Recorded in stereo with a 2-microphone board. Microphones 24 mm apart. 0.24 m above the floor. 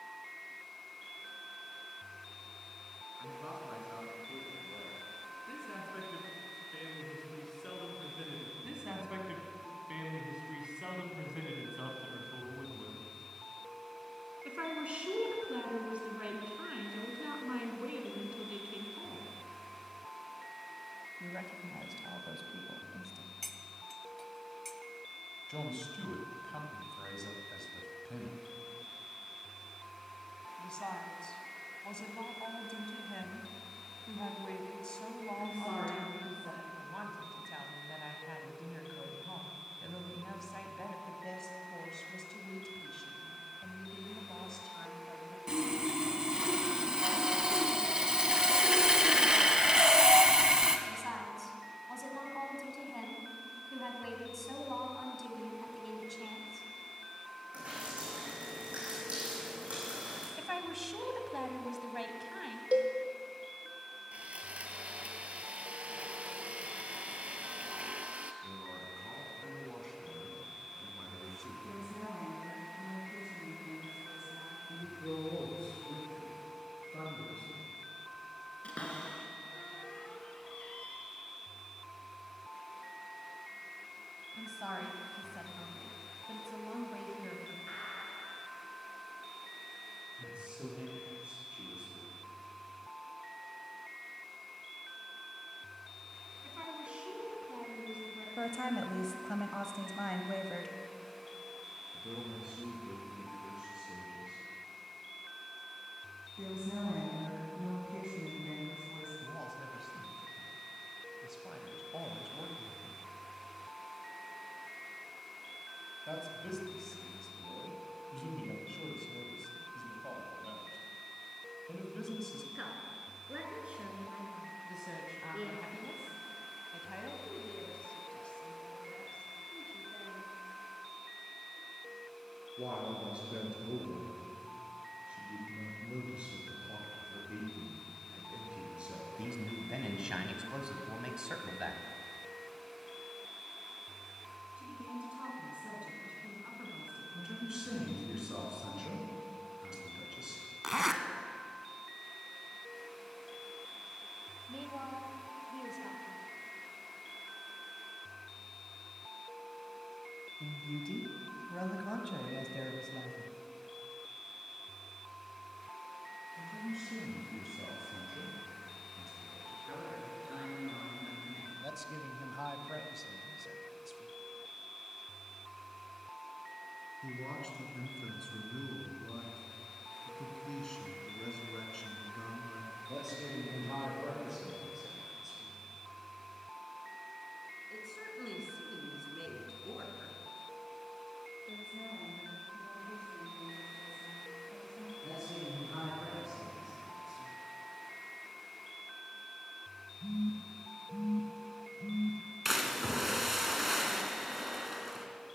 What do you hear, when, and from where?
3.2 s a man speaking: 65° right (ahead or behind), 3 m; by 5.0 s 60° right (ahead or behind), 4.5 m
5.5 s a man speaking: 20° left (ahead or behind), 2.5 m
8.6 s a man speaking: 35° right (ahead or behind), 2 m
14.4 s a woman speaking: 65° right (ahead or behind), 2 m
21.2 s a woman speaking: 15° right (ahead or behind), 1.2 m
23.4 s cutlery clinking: 5° left (ahead or behind), 0.7 m
25.5 s a man speaking: 20° left (ahead or behind), 1.3 m
30.6 s a woman speaking: 40° left (ahead or behind), 1.2 m
35.4 s a woman speaking: 75° left (ahead or behind), 6.5 m
36.8 s a woman speaking: 10° left (ahead or behind), 1.6 m
41.1 s a woman speaking: 20° left (ahead or behind), 1.6 m
45.5 s sawing: 35° right (ahead or behind), 1.0 m
50.9 s a woman speaking: 5° left (ahead or behind), 2 m
57.5 s dripping: 80° right, 5.5 m
60.4 s a woman speaking: 5° right (ahead or behind), 1.1 m
62.7 s a cowbell: 75° right (ahead or behind), 1.3 m
64.1 s sawing: 85° right, 0.7 m
68.4 s a man speaking: 10° left (ahead or behind), 2.5 m
71.6 s a woman speaking: 30° right (ahead or behind), 2.5 m
74.7 s a man speaking: 45° left (ahead or behind), 4 m
78.6 s a cupboard door: 65° left (ahead or behind), 2.0 m
84.3 s a woman speaking: 5° left (ahead or behind), 1.3 m
87.7 s a gunshot: 55° left (ahead or behind), 2.5 m
90.1 s a man speaking: 55° right (ahead or behind), 5.5 m
96.4 s a woman speaking: 55° right (ahead or behind), 2.5 m
98.4 s a woman speaking: 15° left (ahead or behind), 0.9 m
101.9 s a man speaking: 25° right (ahead or behind), 2.5 m
106.4 s a woman speaking: 40° right (ahead or behind), 2 m
109.2 s a man speaking: 10° right (ahead or behind), 1.1 m
116.1 s a man speaking: 15° left (ahead or behind), 1.5 m
122.5 s a woman speaking: 55° right (ahead or behind), 2.5 m
124.7 s a woman speaking: 10° right (ahead or behind), 1.3 m
127.2 s a woman speaking: 50° left (ahead or behind), 1.7 m
132.6 s a man speaking: 50° right (ahead or behind), 3.5 m
139.2 s a man speaking: 35° right (ahead or behind), 1.3 m
144.6 s a woman speaking: 60° right (ahead or behind), 3 m
147.1 s a man speaking: 30° right (ahead or behind), 3.5 m
150.6 s a zipper: 15° right (ahead or behind), 0.9 m
154.5 s a woman speaking: 5° right (ahead or behind), 1.2 m
160.4 s a man speaking: 25° left (ahead or behind), 1.2 m
166.4 s a man speaking: 10° right (ahead or behind), 3 m
169.7 s a man speaking: 65° right (ahead or behind), 4.5 m
171.6 s a man speaking: 10° right (ahead or behind), 1.0 m
177.0 s a man speaking: 25° left (ahead or behind), 2 m
182.9 s a man speaking: 10° right (ahead or behind), 5 m
187.7 s a woman speaking: 5° left (ahead or behind), 2.5 m
191.5 s a woman speaking: 45° left (ahead or behind), 4.5 m
195.0 s a man speaking: 10° right (ahead or behind), 3 m
200.0 s a phone buzzing: 45° left (ahead or behind), 1.6 m
202.4 s a splash: 10° right (ahead or behind), 1.8 m